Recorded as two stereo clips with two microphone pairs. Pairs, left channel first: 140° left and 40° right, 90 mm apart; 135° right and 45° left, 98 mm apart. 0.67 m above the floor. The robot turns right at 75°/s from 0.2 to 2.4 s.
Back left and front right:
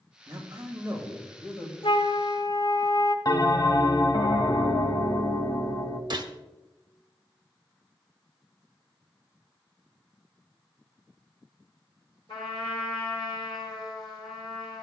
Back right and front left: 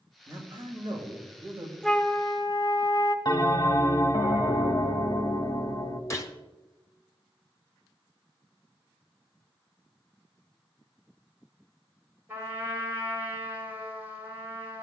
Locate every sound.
0.3 s a man speaking: 15° right, 2.5 m; by 1.7 s 95° left, 2.5 m
1.8 s a flute: 140° left, 0.6 m; by 3.1 s 175° right, 0.6 m
3.2 s a bell: 175° right, 0.9 m
6.1 s a gunshot: 70° right, 0.8 m
12.3 s a trumpet: 115° left, 3.5 m